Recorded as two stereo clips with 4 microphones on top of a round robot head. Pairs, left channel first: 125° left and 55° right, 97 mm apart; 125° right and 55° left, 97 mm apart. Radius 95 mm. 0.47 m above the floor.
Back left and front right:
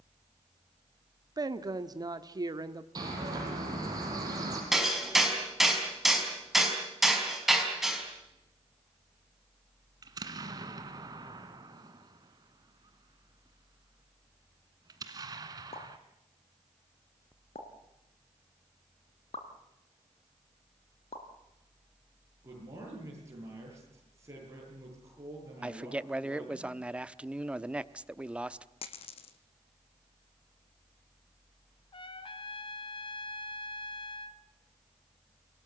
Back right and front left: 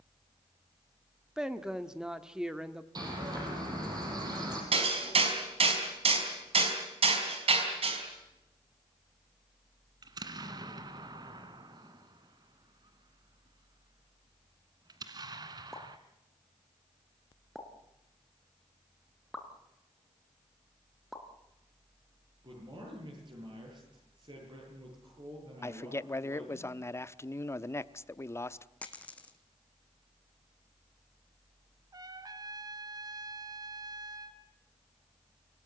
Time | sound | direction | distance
1.4 | a woman speaking | 30° right | 1.3 m
3.0 | a bird | straight ahead | 6 m
4.7 | hammering | 35° left | 5 m
10.0 | an explosion | straight ahead | 1.7 m
15.7 | a pop | 145° left | 2.5 m
22.4 | a man speaking | 10° left | 10 m
25.6 | a man speaking | 120° right | 0.9 m
28.8 | a dropped coin | 155° left | 1.3 m
31.9 | a trumpet | 100° left | 2.5 m